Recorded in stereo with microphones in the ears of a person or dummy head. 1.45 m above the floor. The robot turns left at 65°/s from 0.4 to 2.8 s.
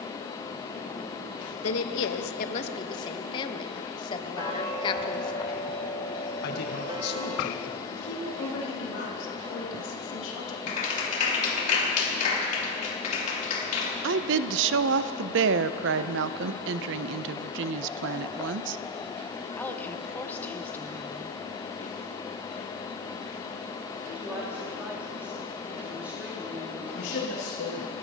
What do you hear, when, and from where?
1.6 s a woman speaking: 105° left, 1.0 m; by 5.3 s 30° left, 1.0 m
4.3 s ticking: 25° right (ahead or behind), 1.3 m
6.4 s a man speaking: 65° left (ahead or behind), 1.1 m
7.9 s a woman speaking: 85° left, 2.5 m
10.7 s a clap: 45° left (ahead or behind), 2.5 m
14.0 s a woman speaking: 70° right (ahead or behind), 0.5 m
19.6 s a woman speaking: 10° left (ahead or behind), 0.9 m
24.1 s a woman speaking: 10° right (ahead or behind), 2.5 m
26.9 s a man speaking: 70° left (ahead or behind), 2 m